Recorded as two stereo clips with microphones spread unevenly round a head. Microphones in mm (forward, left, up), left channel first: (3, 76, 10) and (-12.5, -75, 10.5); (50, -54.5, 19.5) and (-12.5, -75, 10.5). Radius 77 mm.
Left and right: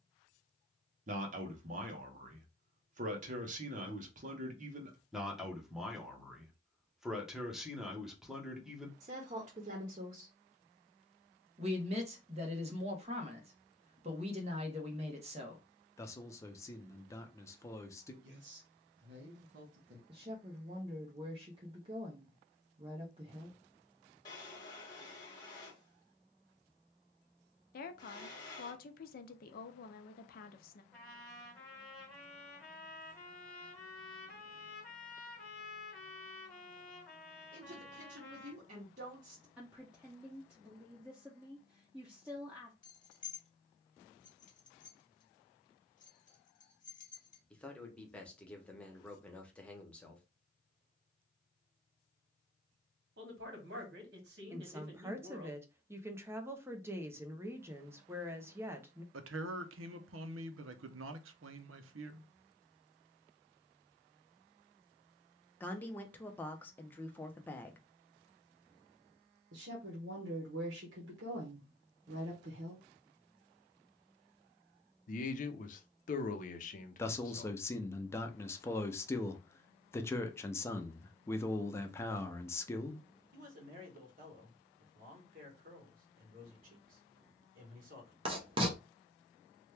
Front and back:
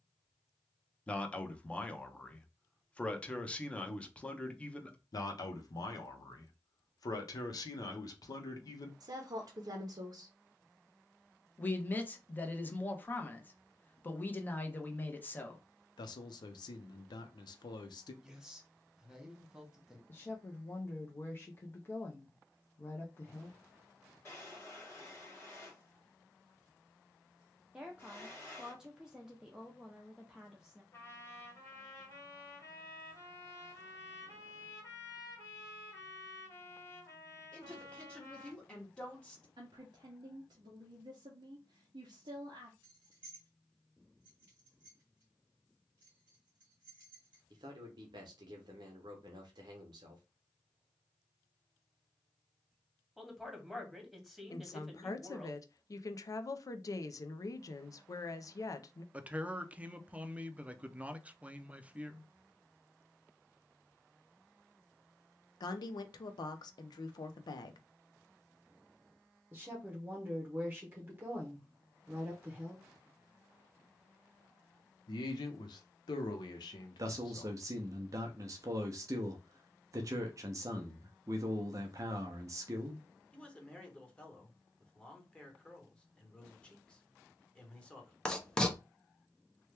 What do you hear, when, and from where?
1.1 s a man speaking: 55° right, 0.8 m
5.1 s a man speaking: 10° right, 0.9 m
9.0 s a woman speaking: 145° right, 0.7 m
11.6 s a man speaking: 45° right, 0.9 m
16.0 s a man speaking: 10° left, 0.6 m
18.2 s a man speaking: 80° right, 1.3 m
20.1 s a woman speaking: 40° right, 0.6 m
24.2 s a drawer: 30° left, 1.0 m
27.7 s a woman speaking: 115° left, 0.6 m
30.9 s a trumpet: straight ahead, 1.5 m
37.5 s a woman speaking: 60° right, 1.1 m
39.6 s a woman speaking: straight behind, 0.7 m
42.8 s keys jangling: 115° left, 1.1 m
47.5 s a man speaking: 165° left, 0.8 m
53.2 s a man speaking: 70° right, 1.4 m
54.5 s a woman speaking: 20° right, 0.6 m
59.1 s a man speaking: 90° right, 0.5 m
65.6 s a woman speaking: 5° left, 0.5 m
69.5 s a woman speaking: 95° right, 0.8 m
75.1 s a man speaking: 45° left, 0.6 m
77.0 s a man speaking: 160° left, 0.5 m
83.3 s a man speaking: 55° right, 1.4 m
88.2 s writing: 50° right, 0.7 m